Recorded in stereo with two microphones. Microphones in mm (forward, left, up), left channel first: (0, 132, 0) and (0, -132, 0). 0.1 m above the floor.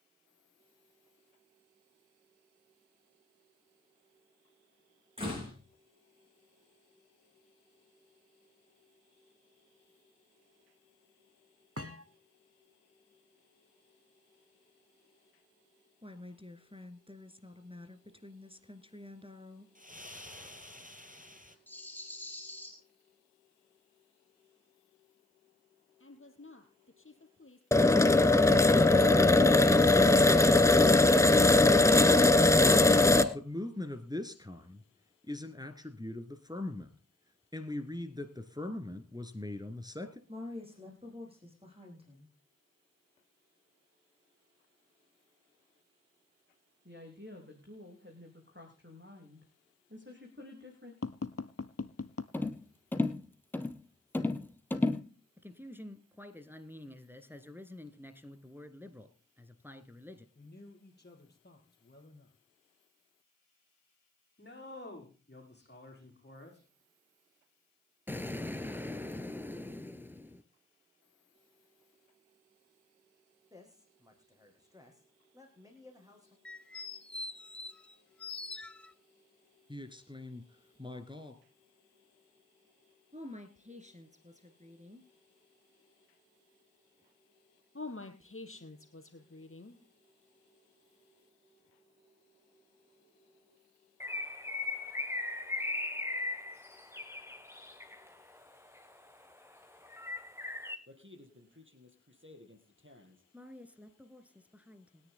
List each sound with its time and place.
5.2 s a door slam: 20° right (ahead or behind), 7 m
11.8 s a thud: 60° right (ahead or behind), 1.5 m
16.0 s a woman speaking: 20° right (ahead or behind), 1.5 m
19.8 s a splash: 30° right (ahead or behind), 1.6 m
21.7 s a rattle: 5° left (ahead or behind), 3.5 m
26.0 s a woman speaking: 50° left (ahead or behind), 2.5 m
27.7 s a drill: 10° left (ahead or behind), 1.0 m
33.3 s a man speaking: 15° right (ahead or behind), 1.5 m
40.3 s a woman speaking: 20° right (ahead or behind), 6.5 m
46.9 s a woman speaking: 45° right (ahead or behind), 7 m
51.0 s tapping: 65° left (ahead or behind), 0.8 m
52.3 s a rattle: 10° left (ahead or behind), 1.4 m
55.4 s a man speaking: 10° right (ahead or behind), 1.5 m
60.4 s a man speaking: 40° left (ahead or behind), 4 m
64.4 s a man speaking: 40° left (ahead or behind), 7.5 m
68.1 s an explosion: 10° right (ahead or behind), 1.0 m
73.5 s a man speaking: 15° right (ahead or behind), 5.5 m
76.5 s a squeak: 5° left (ahead or behind), 0.9 m
79.7 s a man speaking: 20° right (ahead or behind), 1.8 m
83.1 s a woman speaking: 30° right (ahead or behind), 1.5 m
87.8 s a woman speaking: 55° left (ahead or behind), 2.5 m
94.0 s a bird: 10° right (ahead or behind), 1.5 m
100.9 s a man speaking: 50° right (ahead or behind), 3.5 m
103.3 s a woman speaking: 5° right (ahead or behind), 1.4 m